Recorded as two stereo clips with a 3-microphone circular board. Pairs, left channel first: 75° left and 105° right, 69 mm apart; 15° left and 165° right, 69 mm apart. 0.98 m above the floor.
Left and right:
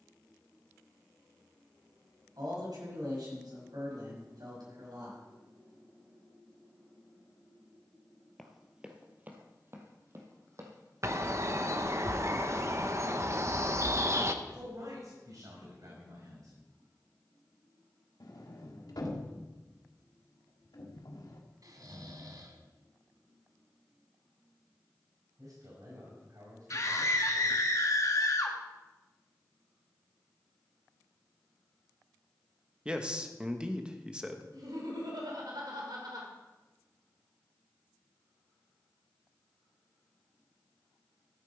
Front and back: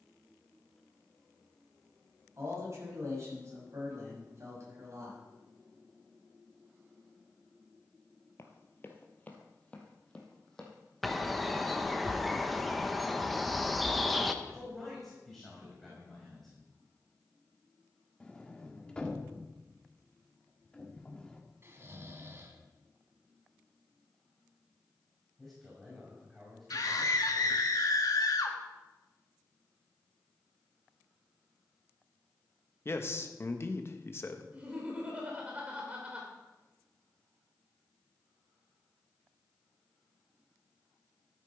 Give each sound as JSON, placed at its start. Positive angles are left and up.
{"t": 2.4, "sound": "a man speaking", "azimuth_deg": -120, "distance_m": 6.0}
{"t": 8.4, "sound": "running footsteps", "azimuth_deg": -10, "distance_m": 1.4}
{"t": 11.0, "sound": "a bird", "azimuth_deg": -75, "distance_m": 0.8}
{"t": 14.4, "sound": "a man speaking", "azimuth_deg": -70, "distance_m": 5.5}
{"t": 18.2, "sound": "a sliding door", "azimuth_deg": 90, "distance_m": 1.6}
{"t": 21.6, "sound": "snoring", "azimuth_deg": -120, "distance_m": 1.7}
{"t": 25.4, "sound": "a man speaking", "azimuth_deg": -75, "distance_m": 6.0}
{"t": 26.7, "sound": "a scream", "azimuth_deg": 40, "distance_m": 1.7}
{"t": 32.9, "sound": "a man speaking", "azimuth_deg": -30, "distance_m": 1.1}
{"t": 34.5, "sound": "laughter", "azimuth_deg": -95, "distance_m": 3.0}